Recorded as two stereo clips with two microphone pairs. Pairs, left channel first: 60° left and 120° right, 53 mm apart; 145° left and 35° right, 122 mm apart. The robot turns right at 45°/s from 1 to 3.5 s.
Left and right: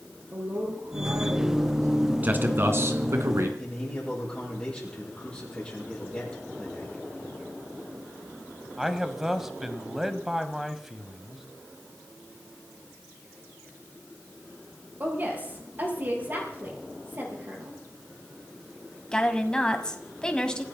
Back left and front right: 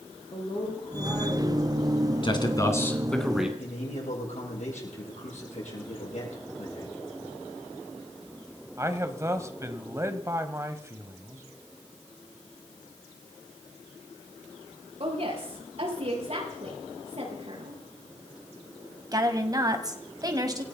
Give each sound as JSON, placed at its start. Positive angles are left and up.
{"t": 0.3, "sound": "a woman speaking", "azimuth_deg": -165, "distance_m": 4.5}
{"t": 2.2, "sound": "a man speaking", "azimuth_deg": -175, "distance_m": 2.0}
{"t": 3.6, "sound": "a man speaking", "azimuth_deg": 130, "distance_m": 8.0}
{"t": 8.8, "sound": "a man speaking", "azimuth_deg": -50, "distance_m": 1.2}
{"t": 15.0, "sound": "a woman speaking", "azimuth_deg": -70, "distance_m": 6.0}
{"t": 19.1, "sound": "a woman speaking", "azimuth_deg": -5, "distance_m": 1.8}